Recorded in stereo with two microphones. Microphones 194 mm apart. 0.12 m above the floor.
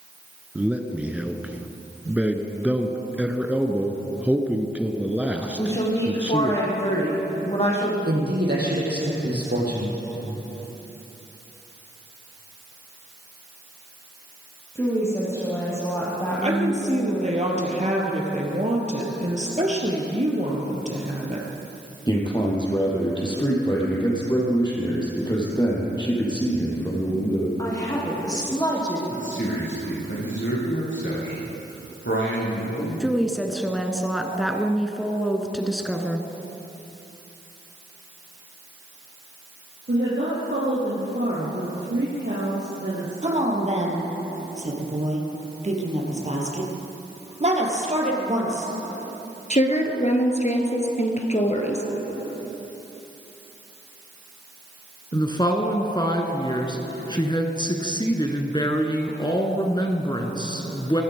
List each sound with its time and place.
0.6 s a man speaking: 5° right (ahead or behind), 1.2 m
5.6 s a woman speaking: 35° left (ahead or behind), 5 m
8.1 s a man speaking: 55° right (ahead or behind), 4.5 m
14.8 s a woman speaking: 15° left (ahead or behind), 4 m
16.4 s a woman speaking: 35° right (ahead or behind), 2.5 m
22.1 s a man speaking: 25° left (ahead or behind), 4 m
27.6 s a woman speaking: 20° left (ahead or behind), 5 m
29.1 s a man speaking: 70° left (ahead or behind), 7 m
33.0 s a woman speaking: centre (ahead or behind), 1.3 m
39.9 s a woman speaking: 65° right (ahead or behind), 3.5 m
43.2 s a woman speaking: 35° right (ahead or behind), 3 m
49.5 s a woman speaking: 35° left (ahead or behind), 2 m
55.1 s a woman speaking: 25° left (ahead or behind), 1.6 m